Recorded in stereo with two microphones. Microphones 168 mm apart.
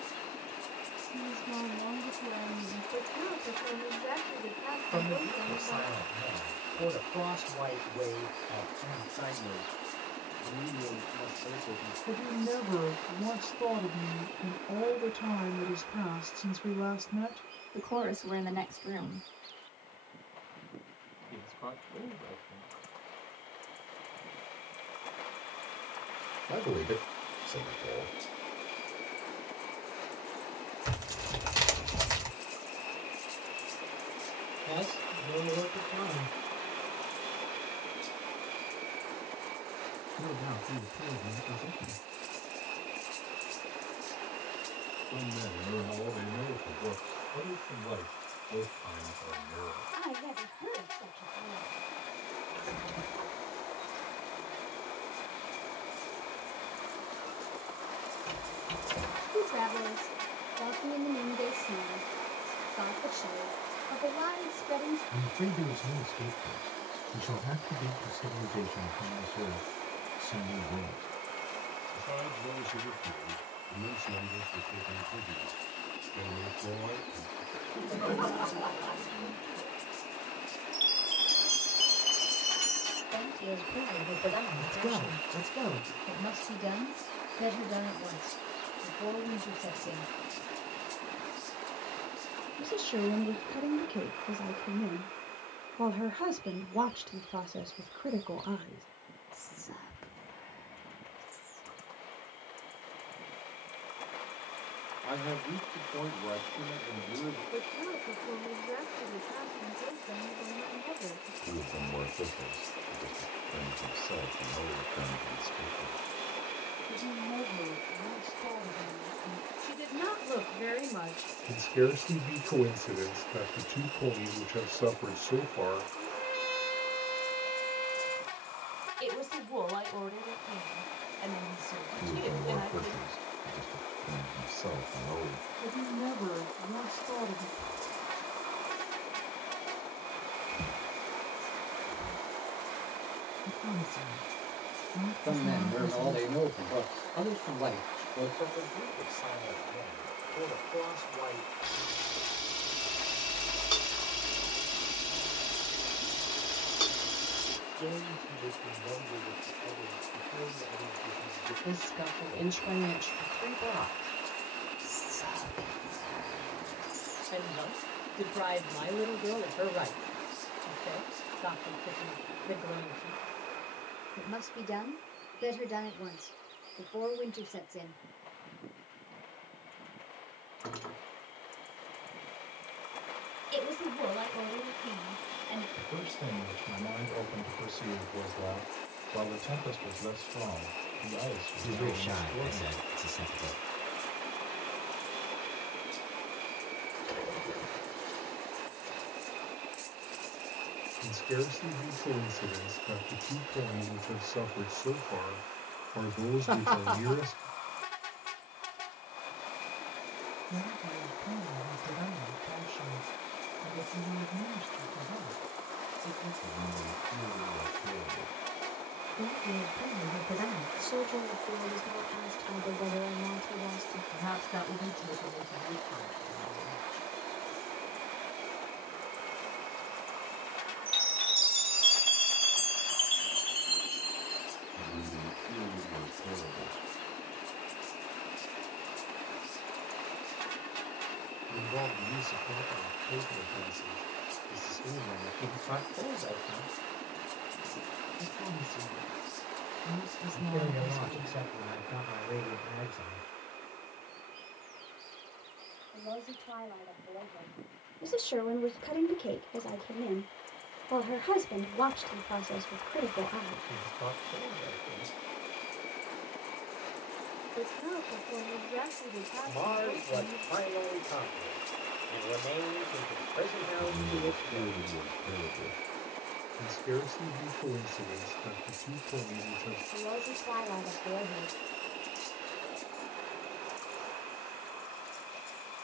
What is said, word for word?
These go longer friends. It's not. They're showing exactly the path. From the gift of silent hand, or the frost-white wave of friendly sideways, the medium must also be. But you never once thought of me in all the time that has passed since we last met? The chorus were in the next room. It's part twelve, I think. I believe it, said Nicole. Yes, going to work at time. No doubt he was told you the position. Some men learn all they know from books, others from life. Both kinds are mirrors. I never heard such a thing. Two travelers, walking in the noonday sun, sought the shade of a wide spreading. I'm afraid there is no escape for us. We shall have to get to civilization upon this earth, some new world. Besides those who were killed, immense numbers were taken prisoners. General Foy and Bent is brimming with the diamond Let's passion. go, let's go. It must be done, better done at once, before winter sets in. Missus Sherwin was cutting the cake as I came in, while her husband watched the process with critical eyes. Suckers. I have reached a point where I cannot endure the... But cannot perform exactly the task imposed on you by my mother. Two of them were officials. The district attorney himself loathed them and spoke of. But you never once thought of me. And she did not look very much. It can scarcely be coincidence that the two ponies which have suffered so far... It was the wool I ordered at Haines, and then he sold it to you. Two of them were officials. The district attorney himself on oath. But you never once thought of me. I promise you. Not Some men learn all they know from books, others from life, both from the group of silent hand poured a frost-white. James looked and wondered at the others before the others did his bidding. They scuffled inch by inch for three blocks. Suckers. And thus deprive my little girl of her rights, he said, softly kissing the glowing cheek. It must be done, better done at once, before winter sets in. It was the wool I ordered at Haines, and the first thing which my mind opened to perceive was that, while the tempest was less strong, the ice was He's very shy, I said, susceptible. Can scarcely be coincidence that the two ponies which have suffered so far are those which are nearest. Vanity is plainly the predominant passion, but if you will administer to that, it will render it clearly more terrible. Vanity is plainly her predominant. The soldier in the field is not asked either whether or not he wants to. Perhaps that will be taken into the account one day. Render it clearly more terrible. It involved the use of capital to pay for their passage, to sustain them. It's caught cold, I think. I promise you, not as I long carry a as watch we except when I've got my radiant rags on. The rosy twilight of boyhood. Missus Sherwin was cutting the cake as I came in, while her husband watched the process with critical eyes. It's caught cold, I think. But cannot perform exactly the task. Mars was finally conquered, and remained in his prison house to this day. Clearly more terrible. Can scarcely be coincidence that the two ponies which have the rosy twilight of boyhood.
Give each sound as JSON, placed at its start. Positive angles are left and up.
{"t": 1.1, "sound": "a woman speaking", "side_deg": -40, "distance_m": 2.0}
{"t": 2.9, "sound": "a woman speaking", "side_deg": 15, "distance_m": 1.0}
{"t": 4.9, "sound": "a man speaking", "side_deg": -30, "distance_m": 1.4}
{"t": 9.1, "sound": "a man speaking", "side_deg": 25, "distance_m": 0.8}
{"t": 12.1, "sound": "a woman speaking", "side_deg": 5, "distance_m": 0.8}
{"t": 17.7, "sound": "a woman speaking", "side_deg": -10, "distance_m": 1.8}
{"t": 21.3, "sound": "a man speaking", "side_deg": 15, "distance_m": 1.7}
{"t": 26.5, "sound": "a man speaking", "side_deg": -30, "distance_m": 1.1}
{"t": 30.9, "sound": "tearing paper", "side_deg": -25, "distance_m": 1.1}
{"t": 34.7, "sound": "a man speaking", "side_deg": -35, "distance_m": 2.0}
{"t": 40.2, "sound": "a man speaking", "side_deg": -35, "distance_m": 2.0}
{"t": 45.1, "sound": "a man speaking", "side_deg": 15, "distance_m": 1.7}
{"t": 50.0, "sound": "a woman speaking", "side_deg": -30, "distance_m": 1.9}
{"t": 52.5, "sound": "a squeak", "side_deg": -35, "distance_m": 0.8}
{"t": 59.3, "sound": "a woman speaking", "side_deg": -20, "distance_m": 0.8}
{"t": 65.1, "sound": "a man speaking", "side_deg": 10, "distance_m": 1.5}
{"t": 72.0, "sound": "a man speaking", "side_deg": -40, "distance_m": 1.9}
{"t": 77.5, "sound": "laughter", "side_deg": 15, "distance_m": 0.8}
{"t": 80.7, "sound": "a chime", "side_deg": 45, "distance_m": 0.6}
{"t": 83.1, "sound": "a woman speaking", "side_deg": -30, "distance_m": 1.8}
{"t": 84.6, "sound": "a man speaking", "side_deg": 0, "distance_m": 0.8}
{"t": 86.1, "sound": "a woman speaking", "side_deg": -45, "distance_m": 1.5}
{"t": 92.6, "sound": "a woman speaking", "side_deg": -30, "distance_m": 0.8}
{"t": 99.3, "sound": "whispering", "side_deg": 15, "distance_m": 0.8}
{"t": 105.0, "sound": "a man speaking", "side_deg": 15, "distance_m": 0.8}
{"t": 107.5, "sound": "a woman speaking", "side_deg": 5, "distance_m": 1.2}
{"t": 111.4, "sound": "a man speaking", "side_deg": 30, "distance_m": 0.9}
{"t": 116.9, "sound": "a woman speaking", "side_deg": -25, "distance_m": 1.8}
{"t": 119.6, "sound": "a woman speaking", "side_deg": 15, "distance_m": 1.1}
{"t": 121.4, "sound": "a man speaking", "side_deg": -15, "distance_m": 1.0}
{"t": 125.9, "sound": "a trumpet", "side_deg": -70, "distance_m": 1.2}
{"t": 129.0, "sound": "a woman speaking", "side_deg": -35, "distance_m": 2.0}
{"t": 132.0, "sound": "a man speaking", "side_deg": -35, "distance_m": 1.3}
{"t": 135.6, "sound": "a woman speaking", "side_deg": 15, "distance_m": 1.0}
{"t": 137.6, "sound": "a thud", "side_deg": -35, "distance_m": 1.2}
{"t": 143.4, "sound": "a woman speaking", "side_deg": 5, "distance_m": 2.0}
{"t": 145.2, "sound": "a man speaking", "side_deg": 5, "distance_m": 0.8}
{"t": 148.4, "sound": "a man speaking", "side_deg": 25, "distance_m": 1.3}
{"t": 151.6, "sound": "a camera shutter", "side_deg": 25, "distance_m": 1.3}
{"t": 157.7, "sound": "a man speaking", "side_deg": -5, "distance_m": 1.9}
{"t": 161.6, "sound": "a woman speaking", "side_deg": -25, "distance_m": 1.6}
{"t": 164.8, "sound": "whispering", "side_deg": -20, "distance_m": 1.0}
{"t": 167.3, "sound": "a woman speaking", "side_deg": -20, "distance_m": 1.0}
{"t": 174.2, "sound": "a woman speaking", "side_deg": 15, "distance_m": 1.0}
{"t": 180.6, "sound": "cutlery clinking", "side_deg": 10, "distance_m": 1.7}
{"t": 183.5, "sound": "a woman speaking", "side_deg": -35, "distance_m": 2.0}
{"t": 185.8, "sound": "a man speaking", "side_deg": -30, "distance_m": 1.4}
{"t": 191.6, "sound": "a man speaking", "side_deg": -5, "distance_m": 1.5}
{"t": 196.9, "sound": "a splash", "side_deg": 10, "distance_m": 2.0}
{"t": 201.0, "sound": "a man speaking", "side_deg": -20, "distance_m": 0.9}
{"t": 206.5, "sound": "laughter", "side_deg": -25, "distance_m": 0.8}
{"t": 210.5, "sound": "a woman speaking", "side_deg": -35, "distance_m": 2.0}
{"t": 216.4, "sound": "a man speaking", "side_deg": 15, "distance_m": 1.3}
{"t": 219.2, "sound": "a woman speaking", "side_deg": 15, "distance_m": 1.3}
{"t": 220.8, "sound": "a woman speaking", "side_deg": -30, "distance_m": 1.2}
{"t": 224.1, "sound": "a woman speaking", "side_deg": 5, "distance_m": 2.0}
{"t": 230.9, "sound": "a chime", "side_deg": -35, "distance_m": 0.6}
{"t": 234.8, "sound": "a man speaking", "side_deg": 10, "distance_m": 1.6}
{"t": 241.5, "sound": "a man speaking", "side_deg": 20, "distance_m": 1.0}
{"t": 245.4, "sound": "a man speaking", "side_deg": -10, "distance_m": 1.0}
{"t": 248.2, "sound": "a woman speaking", "side_deg": -30, "distance_m": 0.9}
{"t": 250.3, "sound": "a man speaking", "side_deg": -35, "distance_m": 1.6}
{"t": 255.9, "sound": "a woman speaking", "side_deg": -25, "distance_m": 1.6}
{"t": 258.0, "sound": "a woman speaking", "side_deg": 30, "distance_m": 1.0}
{"t": 263.7, "sound": "a man speaking", "side_deg": 25, "distance_m": 1.2}
{"t": 267.6, "sound": "a woman speaking", "side_deg": 10, "distance_m": 1.3}
{"t": 269.5, "sound": "a man speaking", "side_deg": 20, "distance_m": 1.5}
{"t": 273.8, "sound": "a man speaking", "side_deg": 10, "distance_m": 2.0}
{"t": 276.5, "sound": "a man speaking", "side_deg": -20, "distance_m": 0.8}
{"t": 279.9, "sound": "a woman speaking", "side_deg": 0, "distance_m": 1.3}